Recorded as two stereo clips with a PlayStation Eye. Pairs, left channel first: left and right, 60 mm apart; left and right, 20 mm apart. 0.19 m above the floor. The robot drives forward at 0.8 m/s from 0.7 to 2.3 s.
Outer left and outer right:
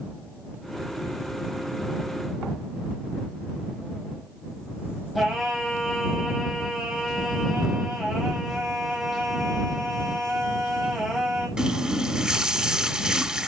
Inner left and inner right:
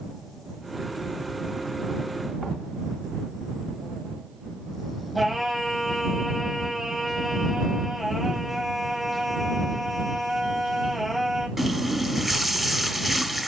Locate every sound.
5.2 s singing: 5° right (ahead or behind), 6.5 m
11.6 s a running tap: 15° right (ahead or behind), 1.0 m